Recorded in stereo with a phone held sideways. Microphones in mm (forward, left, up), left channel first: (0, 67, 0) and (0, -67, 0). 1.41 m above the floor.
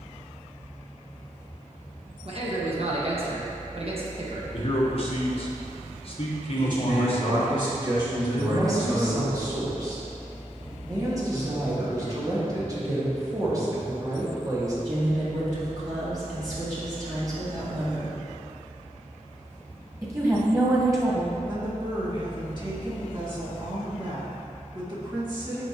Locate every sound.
2.2 s a man speaking: 45° right (ahead or behind), 1.3 m
4.5 s a man speaking: 45° left (ahead or behind), 1.2 m
6.6 s a man speaking: 35° right (ahead or behind), 2 m
8.2 s a woman speaking: 25° right (ahead or behind), 1.8 m
14.8 s a woman speaking: 65° right (ahead or behind), 2 m
20.0 s a woman speaking: 25° right (ahead or behind), 1.4 m
21.5 s a woman speaking: 35° right (ahead or behind), 1.9 m